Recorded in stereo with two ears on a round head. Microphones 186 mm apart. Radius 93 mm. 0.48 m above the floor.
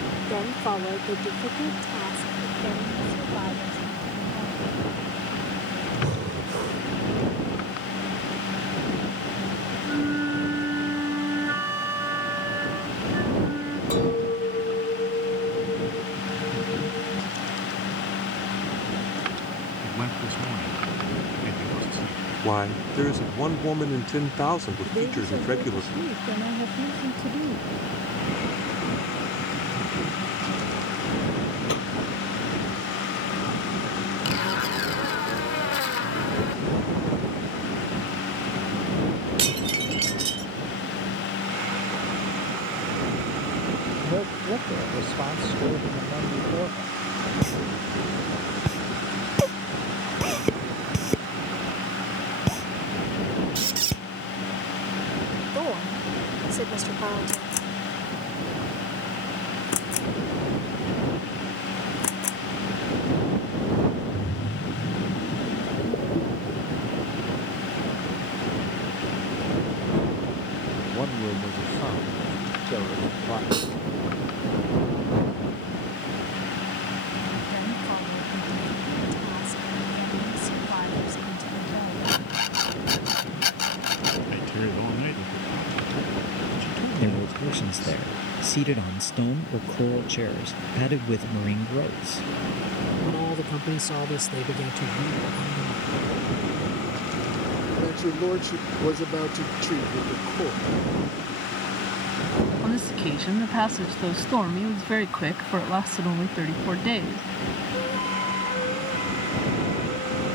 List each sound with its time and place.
0.3 s a woman speaking: 15° left (ahead or behind); by 4.8 s centre (ahead or behind)
6.0 s breathing: 60° right (ahead or behind)
9.8 s a flute: 10° right (ahead or behind)
13.9 s a clink: 35° left (ahead or behind)
19.8 s a man speaking: 10° right (ahead or behind)
22.4 s a man speaking: 15° left (ahead or behind)
24.8 s a woman speaking: 45° right (ahead or behind)
31.7 s a door slam: 60° left (ahead or behind)
34.2 s a zipper: 60° left (ahead or behind)
39.4 s dishes clattering: 30° right (ahead or behind)
44.0 s a man speaking: 20° right (ahead or behind)
47.4 s a pop: centre (ahead or behind)
53.5 s a squeak: 25° right (ahead or behind)
55.5 s a woman speaking: 15° right (ahead or behind)
57.3 s a camera shutter: 75° left (ahead or behind)
64.1 s a splash: 40° left (ahead or behind)
70.9 s a man speaking: 10° left (ahead or behind)
73.5 s a snare drum: 25° right (ahead or behind)
77.5 s a woman speaking: 65° left (ahead or behind)
82.0 s an alarm clock: 80° left
84.3 s a man speaking: 80° left
87.0 s a man speaking: 55° left (ahead or behind)
93.0 s a man speaking: 40° left (ahead or behind)
97.8 s a man speaking: 15° left (ahead or behind)
102.6 s a woman speaking: 5° right (ahead or behind)
107.7 s a flute: 30° left (ahead or behind)